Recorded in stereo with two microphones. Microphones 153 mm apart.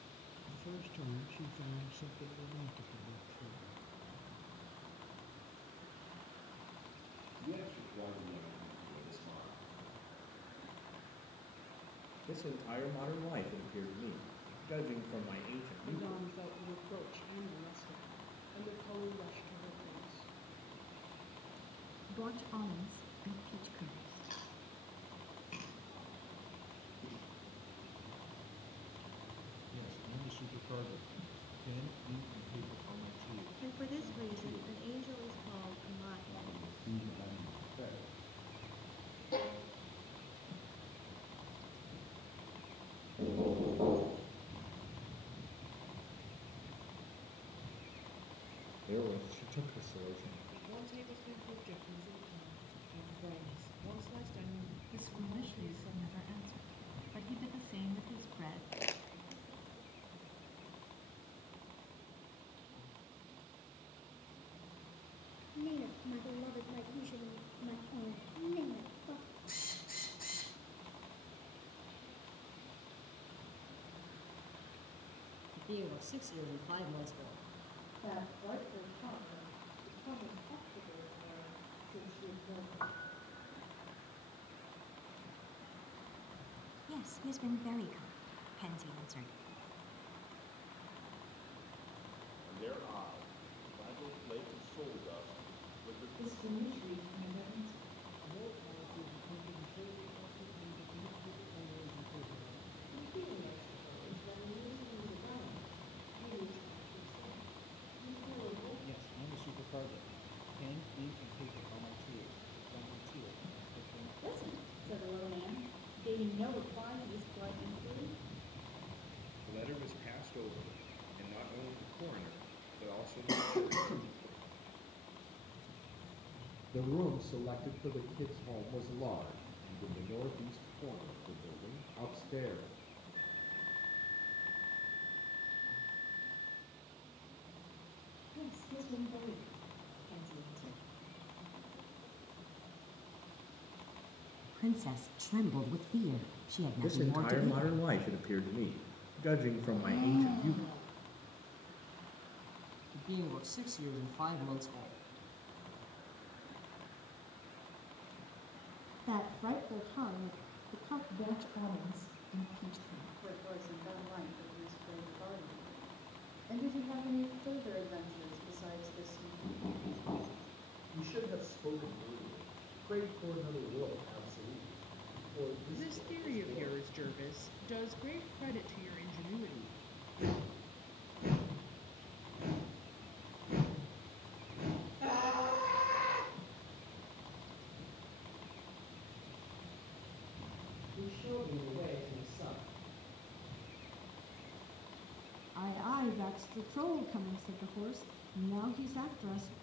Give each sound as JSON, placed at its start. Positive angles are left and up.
{"t": 0.5, "sound": "a man speaking", "side_deg": 50, "distance_m": 1.5}
{"t": 7.4, "sound": "a man speaking", "side_deg": -70, "distance_m": 6.0}
{"t": 12.3, "sound": "a man speaking", "side_deg": 20, "distance_m": 4.0}
{"t": 15.8, "sound": "a woman speaking", "side_deg": 40, "distance_m": 3.0}
{"t": 22.1, "sound": "a woman speaking", "side_deg": -10, "distance_m": 2.0}
{"t": 24.2, "sound": "chewing", "side_deg": 55, "distance_m": 8.5}
{"t": 29.7, "sound": "a man speaking", "side_deg": -45, "distance_m": 2.0}
{"t": 33.6, "sound": "a woman speaking", "side_deg": 0, "distance_m": 2.5}
{"t": 36.3, "sound": "a man speaking", "side_deg": 35, "distance_m": 7.0}
{"t": 39.3, "sound": "a violin", "side_deg": 70, "distance_m": 3.5}
{"t": 43.2, "sound": "knocking", "side_deg": -45, "distance_m": 5.5}
{"t": 48.9, "sound": "a man speaking", "side_deg": -50, "distance_m": 3.0}
{"t": 50.5, "sound": "a woman speaking", "side_deg": -70, "distance_m": 3.5}
{"t": 54.9, "sound": "a woman speaking", "side_deg": -10, "distance_m": 1.6}
{"t": 58.7, "sound": "crumpling", "side_deg": 15, "distance_m": 0.8}
{"t": 65.5, "sound": "a woman speaking", "side_deg": 60, "distance_m": 3.0}
{"t": 69.5, "sound": "a drill", "side_deg": 70, "distance_m": 5.0}
{"t": 75.6, "sound": "a man speaking", "side_deg": -50, "distance_m": 1.8}
{"t": 78.0, "sound": "a woman speaking", "side_deg": 45, "distance_m": 7.5}
{"t": 82.8, "sound": "a piano", "side_deg": 25, "distance_m": 1.0}
{"t": 86.9, "sound": "a woman speaking", "side_deg": 0, "distance_m": 1.4}
{"t": 92.4, "sound": "a man speaking", "side_deg": 0, "distance_m": 5.0}
{"t": 96.2, "sound": "a woman speaking", "side_deg": -65, "distance_m": 6.5}
{"t": 98.2, "sound": "a man speaking", "side_deg": 30, "distance_m": 3.0}
{"t": 102.9, "sound": "a woman speaking", "side_deg": 70, "distance_m": 7.0}
{"t": 108.8, "sound": "a man speaking", "side_deg": 45, "distance_m": 3.0}
{"t": 114.2, "sound": "a woman speaking", "side_deg": -40, "distance_m": 6.5}
{"t": 119.5, "sound": "a man speaking", "side_deg": -65, "distance_m": 3.0}
{"t": 123.3, "sound": "a cough", "side_deg": 25, "distance_m": 1.4}
{"t": 126.7, "sound": "a man speaking", "side_deg": 30, "distance_m": 2.5}
{"t": 133.1, "sound": "a flute", "side_deg": 45, "distance_m": 2.5}
{"t": 138.3, "sound": "a woman speaking", "side_deg": 40, "distance_m": 8.0}
{"t": 144.4, "sound": "a woman speaking", "side_deg": -25, "distance_m": 1.3}
{"t": 146.8, "sound": "a man speaking", "side_deg": 25, "distance_m": 2.5}
{"t": 149.6, "sound": "a blender", "side_deg": 70, "distance_m": 3.5}
{"t": 152.9, "sound": "a man speaking", "side_deg": -30, "distance_m": 1.6}
{"t": 159.1, "sound": "a woman speaking", "side_deg": -35, "distance_m": 1.6}
{"t": 161.1, "sound": "a woman speaking", "side_deg": 75, "distance_m": 5.5}
{"t": 163.2, "sound": "a woman speaking", "side_deg": -15, "distance_m": 8.0}
{"t": 169.4, "sound": "knocking", "side_deg": 25, "distance_m": 0.9}
{"t": 170.9, "sound": "a man speaking", "side_deg": -15, "distance_m": 9.0}
{"t": 175.7, "sound": "a woman speaking", "side_deg": 60, "distance_m": 2.0}
{"t": 180.2, "sound": "a whoosh", "side_deg": -80, "distance_m": 9.5}
{"t": 185.0, "sound": "a scream", "side_deg": -75, "distance_m": 9.0}
{"t": 191.0, "sound": "a man speaking", "side_deg": -65, "distance_m": 8.0}
{"t": 195.6, "sound": "a woman speaking", "side_deg": -30, "distance_m": 1.2}